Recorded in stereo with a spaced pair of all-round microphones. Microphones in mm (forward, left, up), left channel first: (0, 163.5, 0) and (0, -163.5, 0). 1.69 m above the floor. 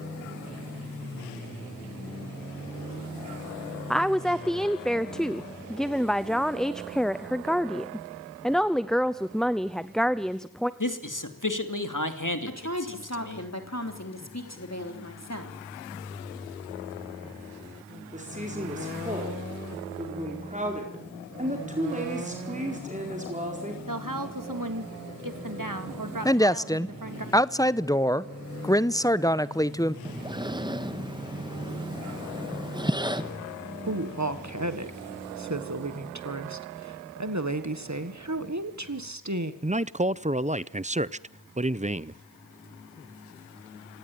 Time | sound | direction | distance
3.9 | a woman speaking | centre (ahead or behind) | 0.7 m
10.8 | a man speaking | 70° left (ahead or behind) | 2.5 m
12.5 | a woman speaking | 55° left (ahead or behind) | 3.5 m
18.1 | a woman speaking | 20° right (ahead or behind) | 4.5 m
23.9 | a woman speaking | 75° right (ahead or behind) | 2.5 m
26.2 | a woman speaking | 10° left (ahead or behind) | 0.8 m
30.1 | breathing | 15° right (ahead or behind) | 0.9 m
33.9 | a woman speaking | 55° right (ahead or behind) | 1.7 m
39.6 | a man speaking | 20° right (ahead or behind) | 0.6 m